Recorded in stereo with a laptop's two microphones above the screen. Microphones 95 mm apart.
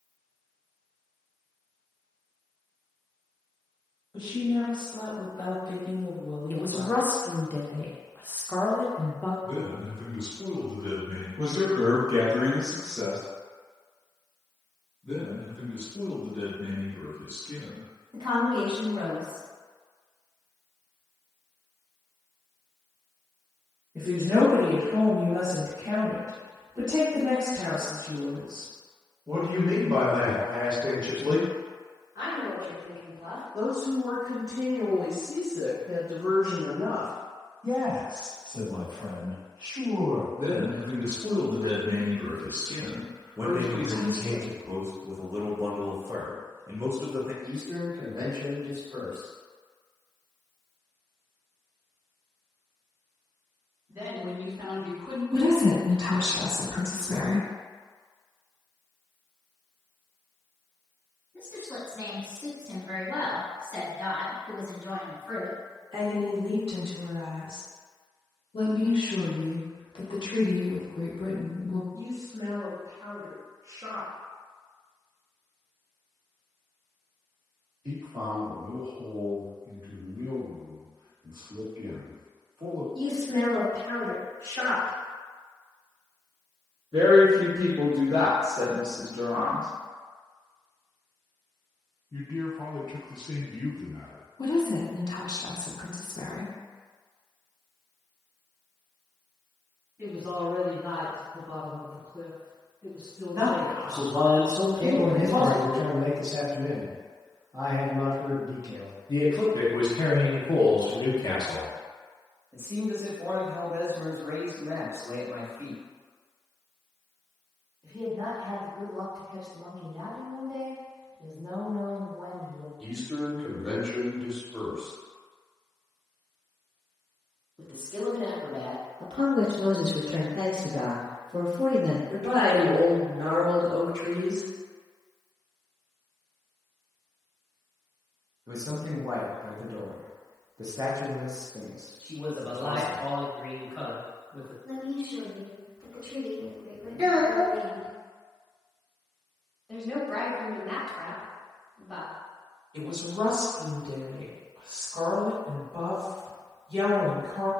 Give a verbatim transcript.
But she never slept without thinking of Willie. It was wrestling day. Scarlet and Buck. Then, nothing to spoil the dead man. Was their herb gathering a success? Then, nothing to spoil the dead man eater of his skin. The congregation rose. If there's nobody at home, you mustn't count it. But take the next house of yours. What do you mean by that? I asked anxiously. I know what you're thinking about. Those who were continually seasick had diversion enough. Yes, said my friend. Sure. Then, having spoiled the dead man eater of his skin, one day we bring the cake both with a little bundle of fur, and most of the Eastern convention dispersed. Then, when you found you couldn't... What is it? And touched us, the Princess Mary. Mister Swift's name suits him very well, said Dot, who was enjoying the fruit. And it leaped into her eyes. Let me assure you that the treaty with Great Britain will... You smell of powder, shot. He found a little hole into the meal room and slipped in. Full of... You smell of powder, shot. Very few people do that, said Missus Durant. Your dear father took the same view of the matter. What is it? And touched us, said Princess Mary. It was already night at the bottom of the cliff. It was still night. So violent, so painful and his heart were trying to make this afternoon. I had not heard detail. The ecliptic was carrying coals to Newcastle. It seemed as if one of Hal Esmond's raised mats lay at my feet. If he had not had the good luck to catch the monkey napping one day, there's no knowing when he would. Eastern convention dispersed. With the skill of an acrobat, upon which Moses returned thanks to God for affording them goodbye, you old gnarled oak trees. There was something white at the door. The statueless Sphinx. She was of a light olive green color. With a... Let me assure you that the treaty with Great Britain. No! There's no bridegroom in that trap. But it was a rustling day, scarlet and buff, yellow and carpet.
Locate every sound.
4.1 s a woman speaking: 55° left (ahead or behind), 0.9 m
6.5 s a woman speaking: 20° left (ahead or behind), 0.6 m
9.4 s a man speaking: 70° right (ahead or behind), 2.0 m
11.4 s a man speaking: 50° right (ahead or behind), 1.0 m
15.0 s a man speaking: 25° left (ahead or behind), 0.8 m
18.1 s a woman speaking: 60° right (ahead or behind), 1.1 m
23.9 s a woman speaking: 40° right (ahead or behind), 1.0 m
29.3 s a man speaking: 75° right (ahead or behind), 1.4 m
32.1 s a woman speaking: 50° right (ahead or behind), 1.5 m
33.5 s a woman speaking: 25° right (ahead or behind), 1.1 m
37.6 s a man speaking: 60° right (ahead or behind), 1.6 m
40.4 s a man speaking: 40° right (ahead or behind), 1.7 m
43.4 s a man speaking: 30° right (ahead or behind), 0.5 m
47.4 s a man speaking: 55° right (ahead or behind), 1.5 m
53.9 s a woman speaking: 30° right (ahead or behind), 1.6 m
55.3 s a woman speaking: 85° right, 2.0 m
61.3 s a woman speaking: 35° right (ahead or behind), 1.8 m
65.9 s a woman speaking: 80° right, 1.4 m
68.5 s a woman speaking: 75° left (ahead or behind), 0.6 m
71.9 s a woman speaking: 35° right (ahead or behind), 0.8 m
77.8 s a man speaking: 65° right (ahead or behind), 1.6 m
82.9 s a woman speaking: 70° right (ahead or behind), 1.9 m
86.9 s a woman speaking: 75° right (ahead or behind), 1.3 m
92.1 s a man speaking: 40° left (ahead or behind), 0.6 m
94.4 s a woman speaking: 50° left (ahead or behind), 0.5 m
100.0 s a man speaking: 35° right (ahead or behind), 1.8 m
103.3 s a man speaking: 35° right (ahead or behind), 1.8 m
104.8 s a man speaking: 40° right (ahead or behind), 0.7 m
109.1 s a man speaking: 50° left (ahead or behind), 0.5 m
112.5 s a man speaking: 30° right (ahead or behind), 1.1 m
117.8 s a woman speaking: 45° right (ahead or behind), 1.3 m
122.8 s a man speaking: 5° right (ahead or behind), 1.4 m
127.6 s a woman speaking: 20° right (ahead or behind), 0.8 m
129.0 s a woman speaking: 70° right (ahead or behind), 1.1 m
132.1 s a woman speaking: 65° right (ahead or behind), 1.6 m
138.5 s a man speaking: 45° right (ahead or behind), 0.7 m
142.0 s a man speaking: 10° left (ahead or behind), 1.1 m
144.7 s a woman speaking: 15° right (ahead or behind), 1.0 m
147.0 s a child speaking: 40° right (ahead or behind), 0.9 m
149.7 s a woman speaking: 5° left (ahead or behind), 1.2 m
152.7 s a woman speaking: 65° right (ahead or behind), 1.8 m